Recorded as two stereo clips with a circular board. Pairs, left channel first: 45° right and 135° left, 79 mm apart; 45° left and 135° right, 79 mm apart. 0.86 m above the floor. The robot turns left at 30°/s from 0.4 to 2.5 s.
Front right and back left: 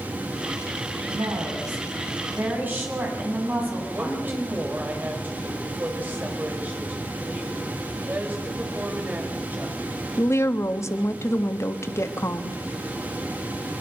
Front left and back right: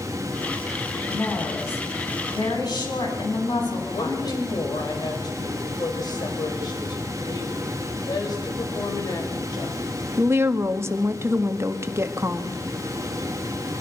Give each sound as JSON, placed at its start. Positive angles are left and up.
{"t": 1.1, "sound": "a woman speaking", "azimuth_deg": 115, "distance_m": 7.0}
{"t": 3.9, "sound": "a woman speaking", "azimuth_deg": 70, "distance_m": 4.5}
{"t": 10.2, "sound": "a woman speaking", "azimuth_deg": -90, "distance_m": 1.4}